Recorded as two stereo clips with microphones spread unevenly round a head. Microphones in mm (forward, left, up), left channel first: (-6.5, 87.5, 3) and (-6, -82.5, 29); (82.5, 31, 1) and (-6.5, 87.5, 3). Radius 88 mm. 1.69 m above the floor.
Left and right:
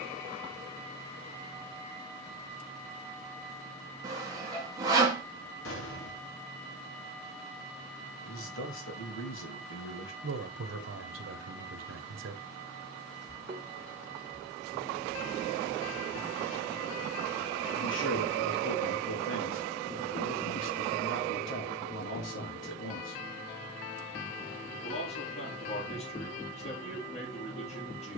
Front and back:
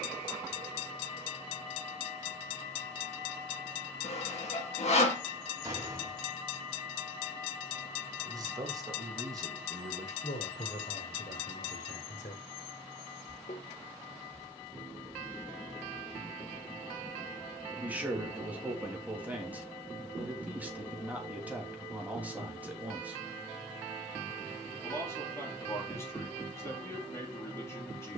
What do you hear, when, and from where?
4.0 s sawing: 20° right, 2.5 m
5.7 s an explosion: 90° left, 3.5 m
8.2 s a man speaking: 95° left, 3 m
10.2 s a man speaking: 70° right, 1.9 m
13.5 s tapping: 45° right, 1.3 m
17.8 s a man speaking: 75° left, 3 m
24.7 s a man speaking: 30° left, 4.5 m